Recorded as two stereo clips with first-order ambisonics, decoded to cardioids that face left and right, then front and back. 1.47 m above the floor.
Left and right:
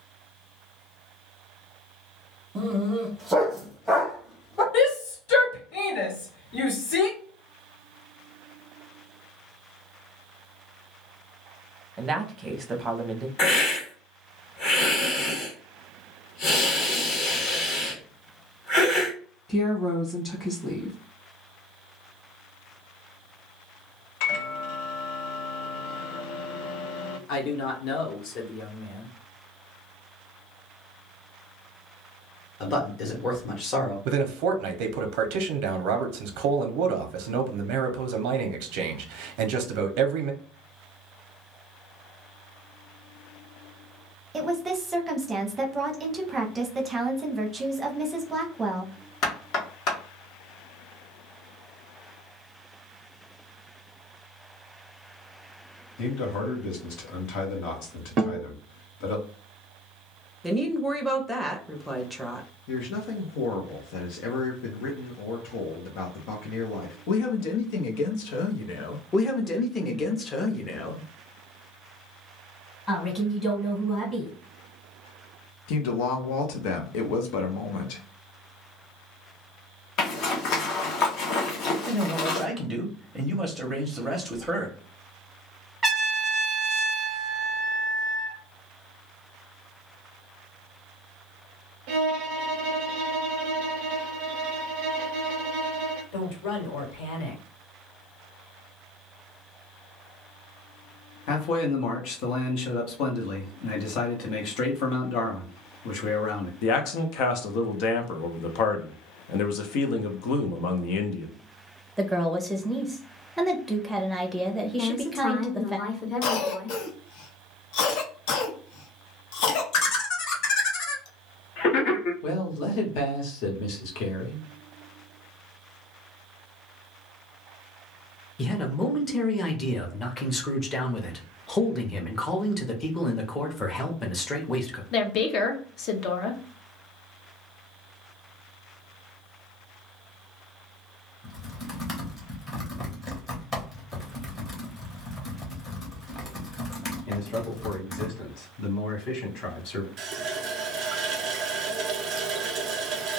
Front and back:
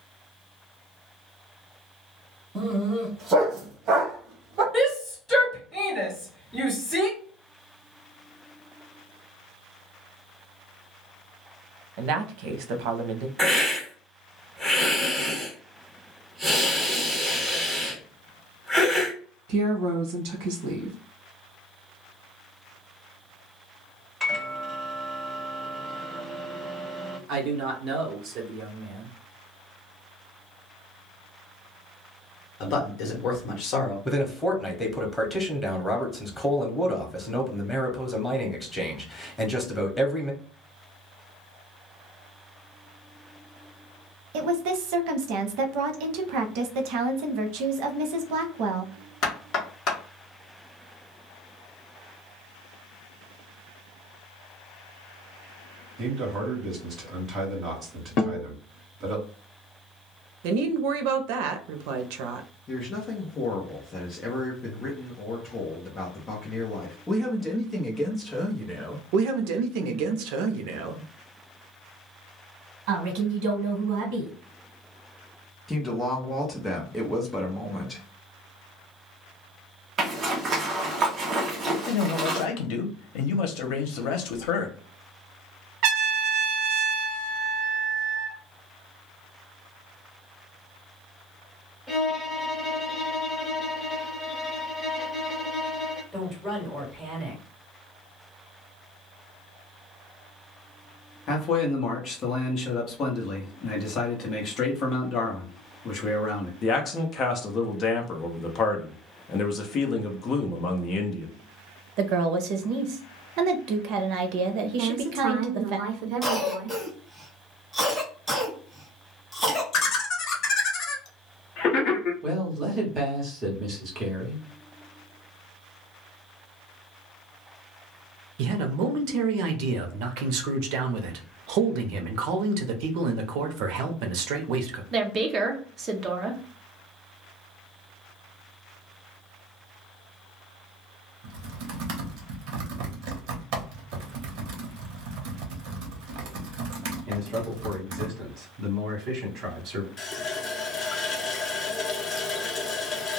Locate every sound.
2.5 s a dog barking: 115° right, 0.9 m; by 4.6 s 155° left, 1.3 m
4.7 s a shout: 95° left, 1.4 m
12.0 s a woman speaking: 160° right, 0.6 m
13.4 s a hiss: 95° left, 1.8 m
19.5 s a woman speaking: 155° left, 1.2 m
24.2 s a microwave: 100° left, 0.6 m
27.3 s a man speaking: 130° left, 0.9 m
32.6 s a man speaking: 40° left, 1.1 m
34.0 s a man speaking: 85° right, 0.6 m
44.3 s a woman speaking: 165° right, 0.6 m
49.2 s knocking: 50° left, 1.1 m
56.0 s a man speaking: 115° left, 1.3 m
58.2 s a guitar: 35° right, 0.6 m
60.4 s a woman speaking: straight behind, 0.6 m
62.7 s a man speaking: 70° left, 0.7 m
67.1 s a man speaking: 85° left, 0.8 m
69.1 s a man speaking: 155° left, 0.6 m
72.9 s a woman speaking: 165° left, 1.2 m
75.7 s a woman speaking: 85° left, 0.7 m
80.0 s a zipper: 120° left, 0.8 m
81.8 s a man speaking: 10° right, 0.7 m
85.8 s a trumpet: 170° right, 0.6 m
91.9 s a violin: 80° right, 0.6 m
96.1 s a woman speaking: 90° left, 1.5 m
101.3 s a man speaking: 60° left, 0.9 m
106.6 s a man speaking: 65° left, 0.7 m
112.0 s a woman speaking: straight behind, 0.6 m
114.8 s a woman speaking: 150° left, 0.8 m
116.2 s a cough: 95° left, 0.9 m
119.7 s laughter: 55° left, 0.9 m
122.2 s a man speaking: 110° left, 1.1 m
128.4 s a man speaking: 160° left, 0.7 m
134.9 s a woman speaking: 125° left, 0.6 m
141.2 s typing on a keyboard: 165° left, 0.8 m
147.1 s a man speaking: 120° left, 1.2 m
150.0 s a running tap: 65° right, 0.5 m